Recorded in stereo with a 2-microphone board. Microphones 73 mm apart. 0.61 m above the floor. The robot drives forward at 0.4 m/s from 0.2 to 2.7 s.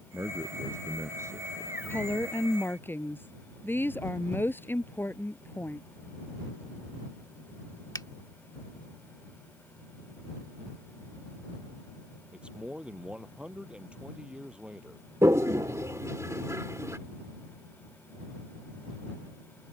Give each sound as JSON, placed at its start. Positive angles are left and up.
{"t": 0.1, "sound": "a man speaking", "side_deg": -40}
{"t": 1.9, "sound": "a woman speaking", "side_deg": 30}
{"t": 8.0, "sound": "a finger snap", "side_deg": 60}
{"t": 12.3, "sound": "a man speaking", "side_deg": -15}
{"t": 15.2, "sound": "a toilet flushing", "side_deg": -45}